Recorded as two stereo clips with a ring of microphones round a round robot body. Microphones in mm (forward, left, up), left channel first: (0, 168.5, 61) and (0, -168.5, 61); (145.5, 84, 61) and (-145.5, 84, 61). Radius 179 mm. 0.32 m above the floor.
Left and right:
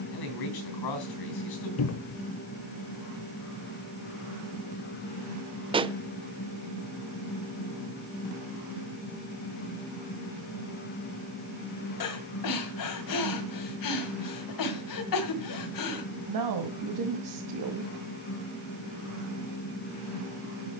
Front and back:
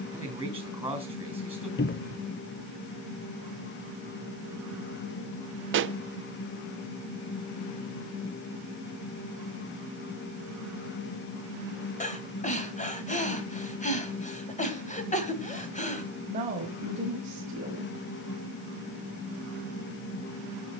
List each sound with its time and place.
0.1 s a man speaking: 95° left, 3.5 m
1.8 s a cupboard door: 50° left, 0.7 m
5.7 s a pop: 160° right, 0.6 m
12.0 s breathing: 65° left, 2 m
16.3 s a woman speaking: 115° right, 2 m